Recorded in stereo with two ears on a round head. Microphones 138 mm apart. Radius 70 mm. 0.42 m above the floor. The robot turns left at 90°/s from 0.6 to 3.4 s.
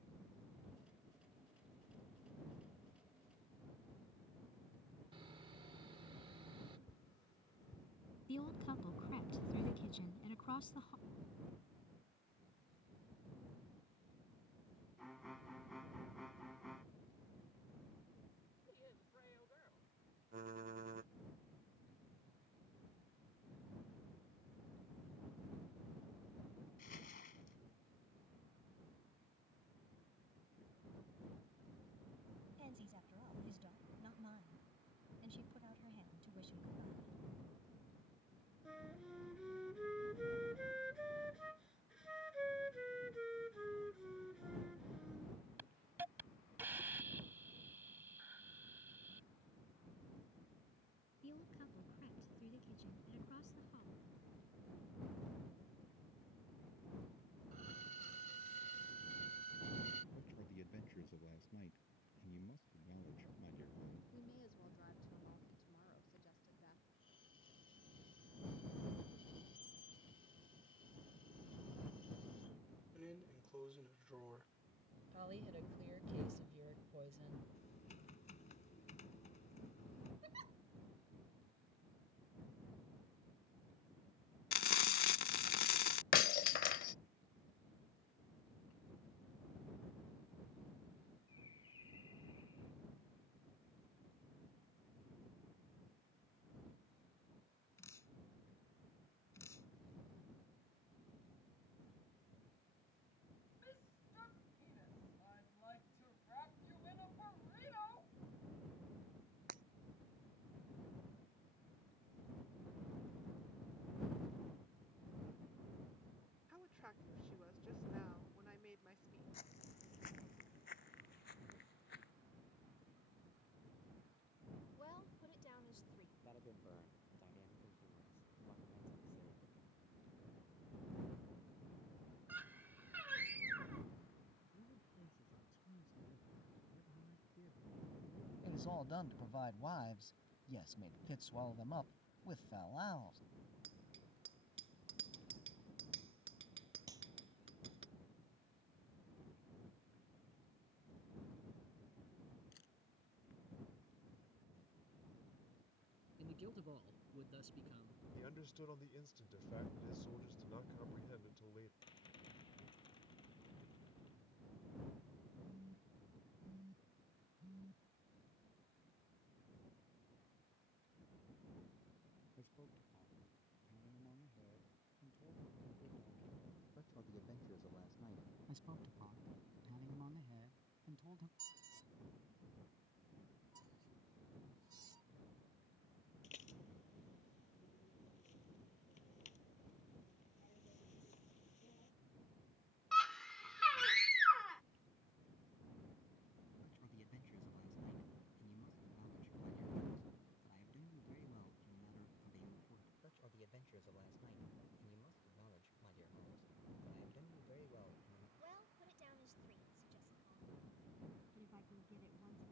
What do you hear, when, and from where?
5.1 s sawing: 35° right (ahead or behind)
6.9 s tapping: 25° left (ahead or behind)
8.3 s a woman speaking: 35° left (ahead or behind)
15.0 s a violin: centre (ahead or behind)
18.7 s a woman speaking: 20° left (ahead or behind)
20.3 s typing on a keyboard: 55° right (ahead or behind)
26.8 s crumpling: 55° left (ahead or behind)
32.6 s a woman speaking: 35° right (ahead or behind)
38.6 s a flute: 5° right (ahead or behind)
45.6 s a hiss: 15° right (ahead or behind)
51.2 s a woman speaking: 50° left (ahead or behind)
57.5 s a violin: 50° right (ahead or behind)
60.1 s a man speaking: 75° left (ahead or behind)
64.1 s a woman speaking: 65° left (ahead or behind)
66.9 s a violin: 35° left (ahead or behind)
73.0 s a drawer: 10° right (ahead or behind)
75.1 s a woman speaking: 45° right (ahead or behind)
77.5 s typing on a keyboard: 50° left (ahead or behind)
80.2 s a giggle: 40° right (ahead or behind)
84.5 s frying: 65° left (ahead or behind)
86.1 s breaking glass: 65° left (ahead or behind)
91.3 s a bird: 30° left (ahead or behind)
97.8 s dripping: 20° left (ahead or behind)
103.6 s a shout: 15° left (ahead or behind)
109.5 s breaking glass: 55° right (ahead or behind)
116.5 s a woman speaking: 5° right (ahead or behind)
119.3 s footsteps: 40° left (ahead or behind); by 122.1 s 70° left (ahead or behind)
124.8 s a woman speaking: 30° left (ahead or behind)
126.2 s a man speaking: 15° left (ahead or behind)
132.3 s a scream: 15° right (ahead or behind)
134.5 s a man speaking: 50° left (ahead or behind)
138.4 s a man speaking: 35° left (ahead or behind)
143.6 s a bicycle bell: 35° right (ahead or behind)
146.9 s a clap: 25° right (ahead or behind)
152.5 s a camera shutter: 75° left (ahead or behind)
156.2 s a man speaking: 40° right (ahead or behind)
158.2 s a man speaking: 30° left (ahead or behind)
161.8 s a rattle: 30° left (ahead or behind)
165.4 s a phone buzzing: 30° right (ahead or behind)
172.4 s a man speaking: 15° left (ahead or behind)
176.8 s a man speaking: 20° left (ahead or behind)
178.5 s a man speaking: 30° right (ahead or behind)
181.4 s a squeak: 25° right (ahead or behind)
186.2 s dishes clattering: 50° left (ahead or behind)
192.9 s a scream: centre (ahead or behind)
196.6 s a man speaking: 55° left (ahead or behind)
203.0 s a man speaking: 40° left (ahead or behind)
208.4 s a woman speaking: 45° right (ahead or behind)
211.3 s a woman speaking: 15° right (ahead or behind)